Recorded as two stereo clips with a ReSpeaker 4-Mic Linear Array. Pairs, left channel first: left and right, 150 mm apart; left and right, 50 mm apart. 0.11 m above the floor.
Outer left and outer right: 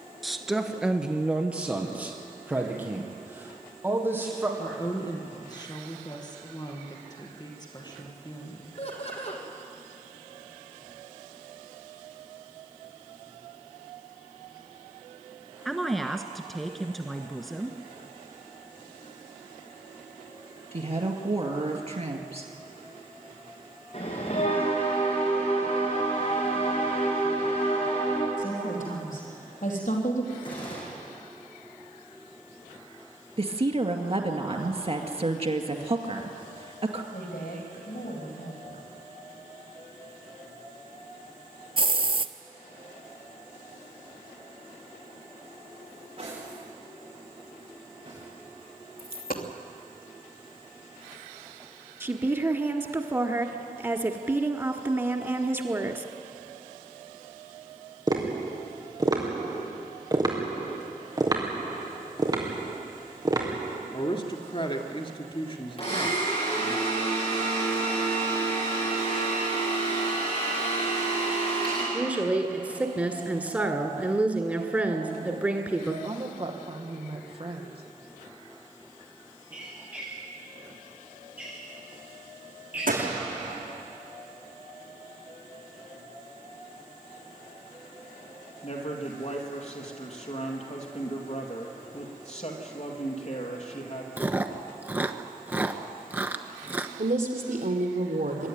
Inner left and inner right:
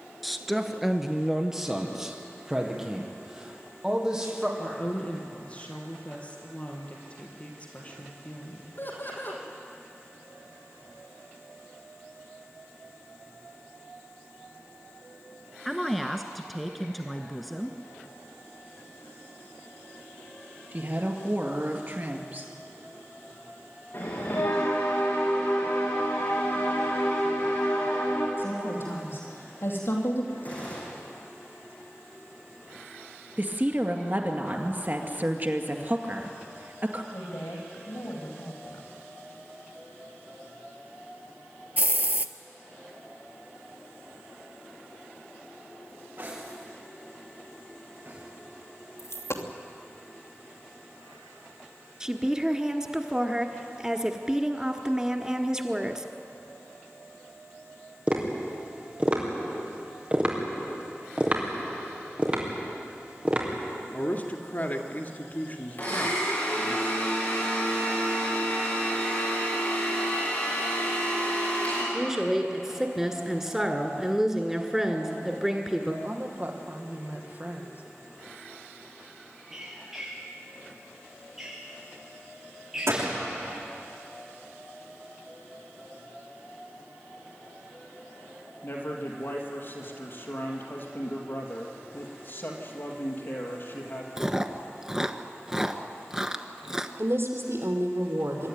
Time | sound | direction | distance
0.2 | a man speaking | centre (ahead or behind) | 1.2 m
4.6 | a woman speaking | 30° left (ahead or behind) | 3 m
8.8 | laughter | 45° left (ahead or behind) | 5 m
15.7 | a woman speaking | centre (ahead or behind) | 1.1 m
20.7 | a woman speaking | 45° right (ahead or behind) | 1.8 m
23.9 | a bell | 50° left (ahead or behind) | 6.5 m
28.4 | a woman speaking | 60° left (ahead or behind) | 3.5 m
30.4 | a gunshot | 35° left (ahead or behind) | 6 m
33.4 | a woman speaking | 40° right (ahead or behind) | 2 m
37.1 | a woman speaking | 75° left (ahead or behind) | 6 m
41.8 | a hiss | 35° right (ahead or behind) | 0.8 m
45.9 | cutlery clinking | 45° right (ahead or behind) | 9 m
49.0 | a dropped coin | 75° left (ahead or behind) | 3 m
52.0 | a woman speaking | 15° right (ahead or behind) | 1.3 m
58.1 | tapping | 25° right (ahead or behind) | 4 m
63.9 | a man speaking | 40° left (ahead or behind) | 1.9 m
65.8 | a blender | 40° left (ahead or behind) | 9.5 m
71.9 | a woman speaking | 10° right (ahead or behind) | 1.6 m
76.0 | a woman speaking | 40° right (ahead or behind) | 3 m
79.5 | a squeak | 10° right (ahead or behind) | 9.5 m
82.9 | a gunshot | 70° right (ahead or behind) | 7 m
88.6 | a man speaking | 50° left (ahead or behind) | 3.5 m
94.2 | chewing | 15° right (ahead or behind) | 1.0 m
97.0 | a woman speaking | 65° right (ahead or behind) | 3.5 m